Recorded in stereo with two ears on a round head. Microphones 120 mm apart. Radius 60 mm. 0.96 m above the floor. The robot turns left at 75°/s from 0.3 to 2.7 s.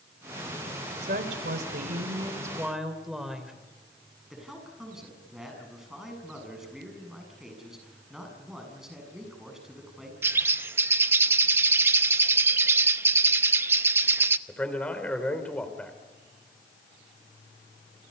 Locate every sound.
1.0 s a woman speaking: 50° right, 3.5 m; by 3.5 s straight behind, 3.5 m
4.3 s a man speaking: 5° right (ahead or behind), 7.5 m
10.2 s a bird: 15° right (ahead or behind), 0.8 m
14.5 s a man speaking: 10° left (ahead or behind), 3.5 m